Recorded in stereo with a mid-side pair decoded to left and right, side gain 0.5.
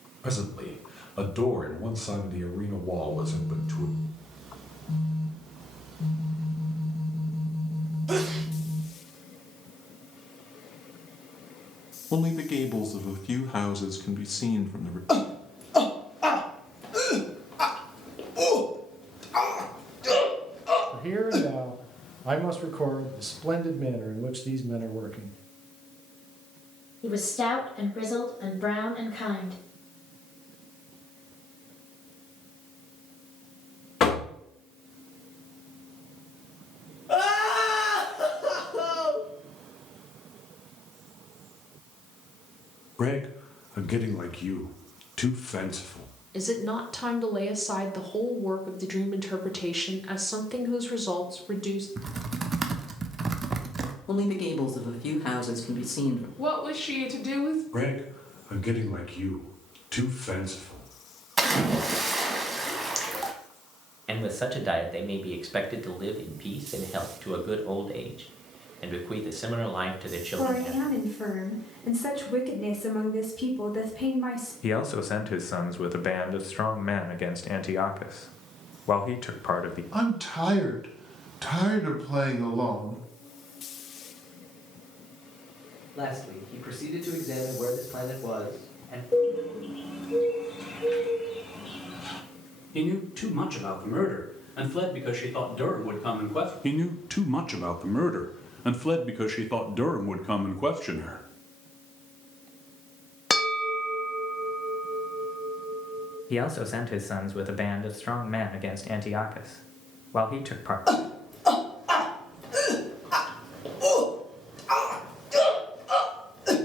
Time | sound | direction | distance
0.2 | a man speaking | 5° left | 1.4 m
2.9 | a phone buzzing | 40° left | 1.9 m
8.1 | a sneeze | 30° right | 0.7 m
12.1 | a man speaking | 40° left | 0.8 m
15.1 | a shout | 20° left | 1.1 m
20.9 | a man speaking | 25° right | 0.9 m
27.0 | a woman speaking | 50° left | 1.3 m
34.0 | knocking | 55° left | 1.0 m
37.1 | crying | 30° left | 2 m
43.0 | a man speaking | 50° left | 0.7 m
46.3 | a woman speaking | 5° right | 0.9 m
52.0 | typing on a keyboard | 35° right | 0.5 m
54.1 | a man speaking | 50° left | 1.1 m
56.4 | a woman speaking | 25° left | 1.5 m
57.7 | a man speaking | 45° left | 1.7 m
61.4 | a splash | 20° right | 1.0 m
64.1 | a man speaking | 20° right | 1.0 m
70.4 | a woman speaking | 15° left | 1.2 m
74.6 | a man speaking | 60° left | 0.6 m
79.9 | a man speaking | 15° right | 1.1 m
86.0 | a man speaking | 25° left | 1.4 m
89.1 | a bird | 25° left | 0.8 m
92.7 | a man speaking | 45° left | 2 m
96.6 | a man speaking | 5° left | 0.6 m
103.3 | a bell | 20° left | 0.6 m
106.3 | a man speaking | 35° left | 0.7 m
110.9 | a shout | 15° left | 1.7 m